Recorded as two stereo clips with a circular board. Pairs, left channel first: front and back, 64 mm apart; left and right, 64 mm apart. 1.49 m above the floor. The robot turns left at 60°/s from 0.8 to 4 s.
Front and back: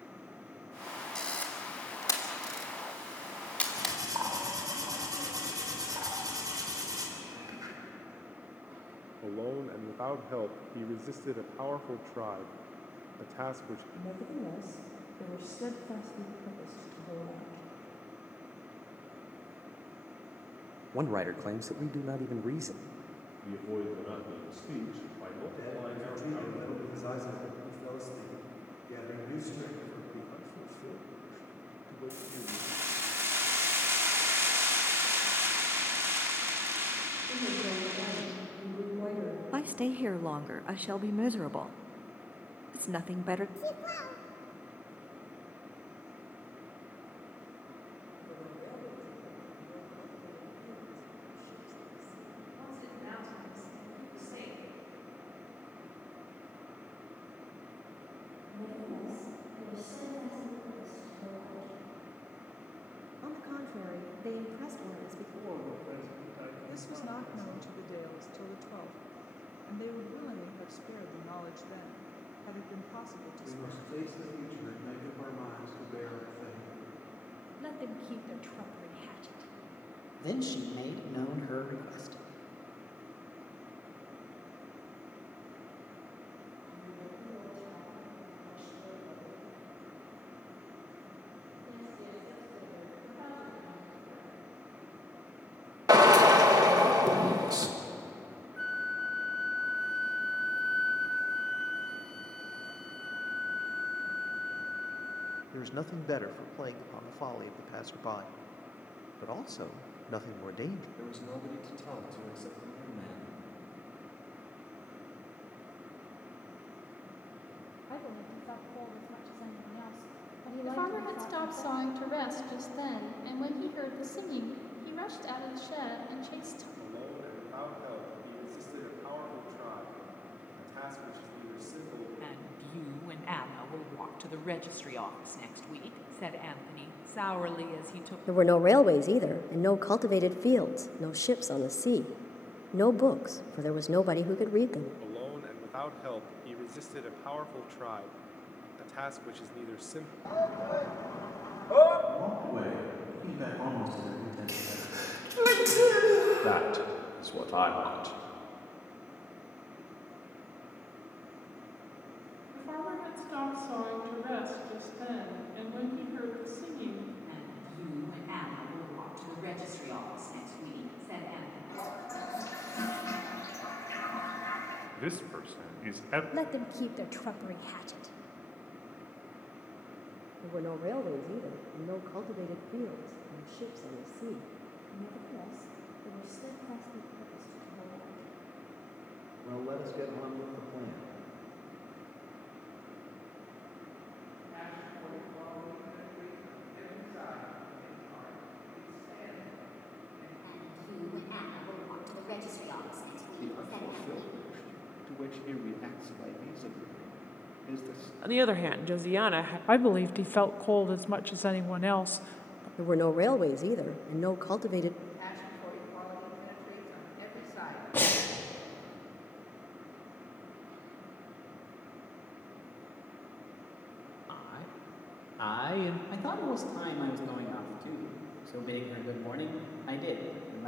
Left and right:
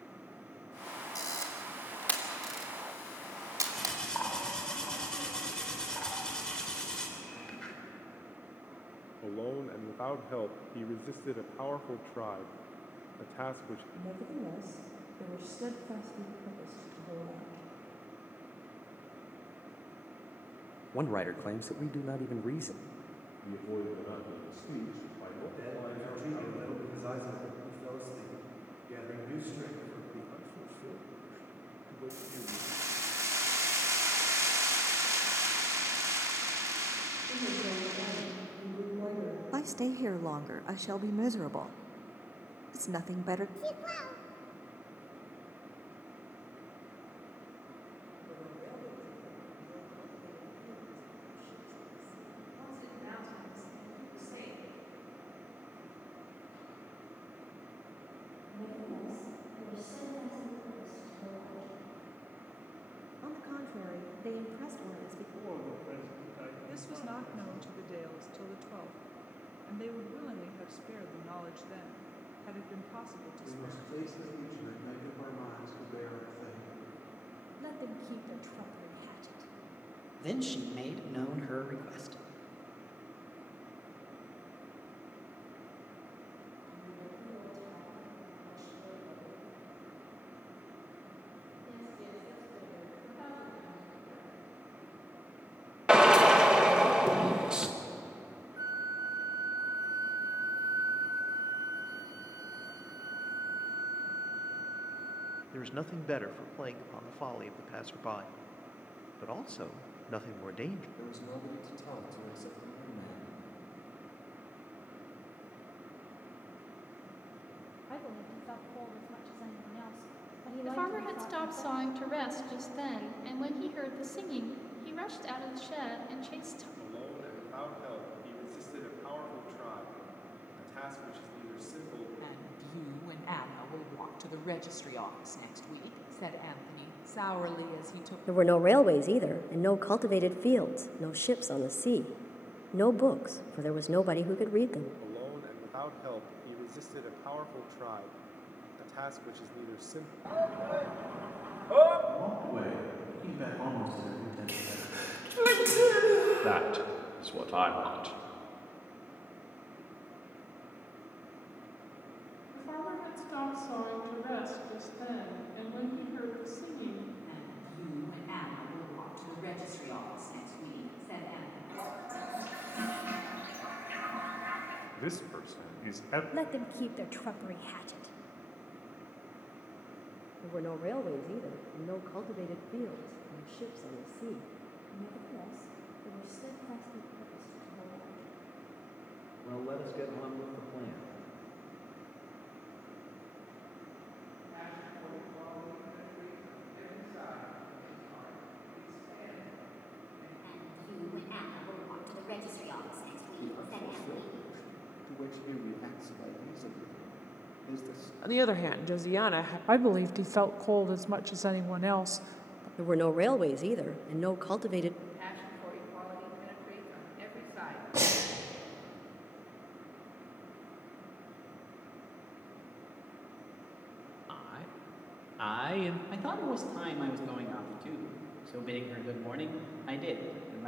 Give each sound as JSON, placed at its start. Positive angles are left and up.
{"t": 1.1, "sound": "a camera shutter", "azimuth_deg": 80, "distance_m": 3.0}
{"t": 3.7, "sound": "cutlery clinking", "azimuth_deg": -175, "distance_m": 4.0}
{"t": 9.2, "sound": "a man speaking", "azimuth_deg": 150, "distance_m": 0.5}
{"t": 13.9, "sound": "a woman speaking", "azimuth_deg": -45, "distance_m": 1.9}
{"t": 20.9, "sound": "a man speaking", "azimuth_deg": 145, "distance_m": 0.8}
{"t": 23.4, "sound": "a man speaking", "azimuth_deg": 100, "distance_m": 2.0}
{"t": 25.6, "sound": "a man speaking", "azimuth_deg": -30, "distance_m": 5.0}
{"t": 30.1, "sound": "a man speaking", "azimuth_deg": -40, "distance_m": 1.8}
{"t": 32.1, "sound": "keys jangling", "azimuth_deg": -130, "distance_m": 3.0}
{"t": 37.2, "sound": "a woman speaking", "azimuth_deg": -100, "distance_m": 6.0}
{"t": 39.5, "sound": "a woman speaking", "azimuth_deg": -115, "distance_m": 0.6}
{"t": 43.6, "sound": "a child speaking", "azimuth_deg": 15, "distance_m": 1.2}
{"t": 48.2, "sound": "a woman speaking", "azimuth_deg": -40, "distance_m": 5.5}
{"t": 52.6, "sound": "a woman speaking", "azimuth_deg": -135, "distance_m": 8.5}
{"t": 58.5, "sound": "a woman speaking", "azimuth_deg": -160, "distance_m": 9.5}
{"t": 63.2, "sound": "a woman speaking", "azimuth_deg": -140, "distance_m": 1.6}
{"t": 65.3, "sound": "a woman speaking", "azimuth_deg": -155, "distance_m": 2.5}
{"t": 66.7, "sound": "a woman speaking", "azimuth_deg": -15, "distance_m": 0.9}
{"t": 73.4, "sound": "a man speaking", "azimuth_deg": 65, "distance_m": 3.0}
{"t": 77.6, "sound": "a woman speaking", "azimuth_deg": -105, "distance_m": 2.0}
{"t": 80.2, "sound": "a man speaking", "azimuth_deg": 5, "distance_m": 2.0}
{"t": 86.7, "sound": "a woman speaking", "azimuth_deg": -110, "distance_m": 9.0}
{"t": 91.7, "sound": "a woman speaking", "azimuth_deg": 175, "distance_m": 5.5}
{"t": 95.9, "sound": "a drill", "azimuth_deg": -170, "distance_m": 1.8}
{"t": 98.6, "sound": "a flute", "azimuth_deg": -80, "distance_m": 0.7}
{"t": 105.5, "sound": "a man speaking", "azimuth_deg": 15, "distance_m": 0.7}
{"t": 111.0, "sound": "a man speaking", "azimuth_deg": 80, "distance_m": 3.0}
{"t": 117.9, "sound": "a woman speaking", "azimuth_deg": 20, "distance_m": 1.0}
{"t": 120.7, "sound": "a woman speaking", "azimuth_deg": 5, "distance_m": 2.5}
{"t": 126.8, "sound": "a man speaking", "azimuth_deg": -175, "distance_m": 3.5}
{"t": 132.2, "sound": "a woman speaking", "azimuth_deg": 65, "distance_m": 1.2}
{"t": 138.3, "sound": "a woman speaking", "azimuth_deg": 40, "distance_m": 0.5}
{"t": 145.0, "sound": "a man speaking", "azimuth_deg": -90, "distance_m": 0.9}
{"t": 150.2, "sound": "a shout", "azimuth_deg": -30, "distance_m": 1.6}
{"t": 152.1, "sound": "a man speaking", "azimuth_deg": -145, "distance_m": 3.5}
{"t": 154.5, "sound": "a sneeze", "azimuth_deg": -145, "distance_m": 3.0}
{"t": 156.4, "sound": "a man speaking", "azimuth_deg": -20, "distance_m": 2.5}
{"t": 162.5, "sound": "a woman speaking", "azimuth_deg": 130, "distance_m": 4.5}
{"t": 167.3, "sound": "a woman speaking", "azimuth_deg": 140, "distance_m": 4.5}
{"t": 171.7, "sound": "a toilet flushing", "azimuth_deg": -35, "distance_m": 2.5}
{"t": 175.0, "sound": "a man speaking", "azimuth_deg": 115, "distance_m": 1.2}
{"t": 176.3, "sound": "a woman speaking", "azimuth_deg": 35, "distance_m": 1.1}
{"t": 180.4, "sound": "a woman speaking", "azimuth_deg": 160, "distance_m": 0.9}
{"t": 184.9, "sound": "a woman speaking", "azimuth_deg": 40, "distance_m": 1.9}
{"t": 189.4, "sound": "a man speaking", "azimuth_deg": 150, "distance_m": 2.0}
{"t": 194.3, "sound": "a man speaking", "azimuth_deg": -125, "distance_m": 5.5}
{"t": 200.4, "sound": "a woman speaking", "azimuth_deg": 35, "distance_m": 4.5}
{"t": 203.4, "sound": "a man speaking", "azimuth_deg": 75, "distance_m": 2.5}
{"t": 208.2, "sound": "a woman speaking", "azimuth_deg": 125, "distance_m": 0.6}
{"t": 209.7, "sound": "a woman speaking", "azimuth_deg": -60, "distance_m": 0.5}
{"t": 212.8, "sound": "a woman speaking", "azimuth_deg": 0, "distance_m": 0.6}
{"t": 215.0, "sound": "a man speaking", "azimuth_deg": -25, "distance_m": 4.5}
{"t": 217.9, "sound": "breathing", "azimuth_deg": -55, "distance_m": 1.8}
{"t": 224.3, "sound": "a man speaking", "azimuth_deg": -5, "distance_m": 1.1}
{"t": 226.1, "sound": "a man speaking", "azimuth_deg": -15, "distance_m": 3.0}